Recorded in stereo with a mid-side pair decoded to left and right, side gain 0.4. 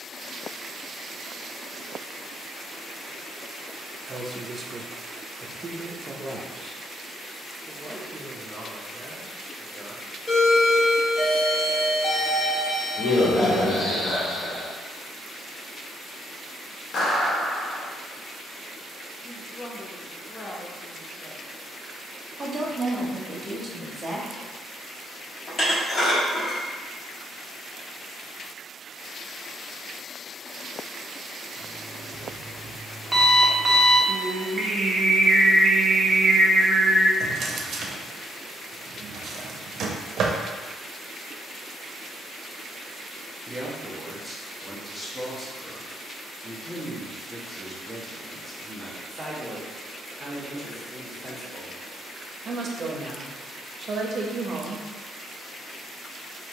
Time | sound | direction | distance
4.1 | a man speaking | 30° right | 0.8 m
7.7 | a man speaking | 15° right | 1.1 m
10.3 | a doorbell | 45° left | 1.6 m
16.9 | a clap | 70° left | 0.9 m
19.2 | a woman speaking | 25° left | 1.2 m
22.4 | a woman speaking | 30° right | 1.7 m
25.5 | dishes clattering | 40° left | 1.5 m
31.6 | an alarm clock | 10° right | 1.5 m
34.1 | singing | 35° right | 0.9 m
37.2 | a drawer | 60° right | 0.7 m
43.5 | a man speaking | 5° left | 1.3 m
49.1 | a man speaking | 20° right | 1.9 m
52.5 | a woman speaking | 50° right | 0.9 m